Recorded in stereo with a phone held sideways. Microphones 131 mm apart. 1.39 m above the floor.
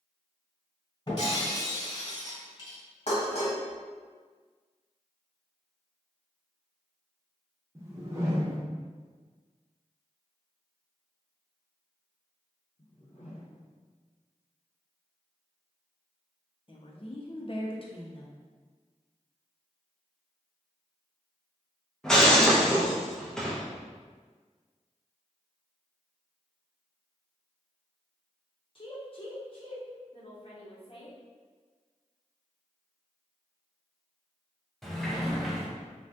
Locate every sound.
1.1 s breaking glass: 40° left (ahead or behind), 1.6 m
3.1 s dishes clattering: 60° left (ahead or behind), 1.0 m
7.8 s a whoosh: 20° right (ahead or behind), 0.8 m
12.8 s a whoosh: 80° left, 0.8 m
16.7 s a woman speaking: 45° left (ahead or behind), 0.6 m
22.0 s breaking glass: 5° left (ahead or behind), 0.6 m
28.8 s a woman speaking: 45° left (ahead or behind), 0.9 m
34.8 s a sliding door: centre (ahead or behind), 0.5 m